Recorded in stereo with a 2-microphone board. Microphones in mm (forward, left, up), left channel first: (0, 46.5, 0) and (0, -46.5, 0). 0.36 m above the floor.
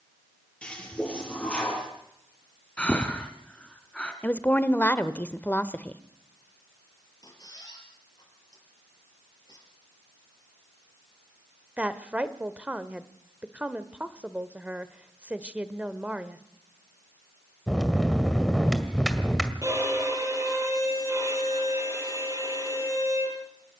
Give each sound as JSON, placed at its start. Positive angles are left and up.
{"t": 0.6, "sound": "a toilet flushing", "side_deg": 10, "distance_m": 5.5}
{"t": 2.8, "sound": "breathing", "side_deg": 10, "distance_m": 2.0}
{"t": 4.2, "sound": "a woman speaking", "side_deg": 20, "distance_m": 0.8}
{"t": 7.2, "sound": "a squeak", "side_deg": 45, "distance_m": 5.5}
{"t": 11.8, "sound": "a woman speaking", "side_deg": -15, "distance_m": 1.1}
{"t": 17.7, "sound": "a bell", "side_deg": 0, "distance_m": 2.0}
{"t": 19.6, "sound": "a violin", "side_deg": -35, "distance_m": 8.0}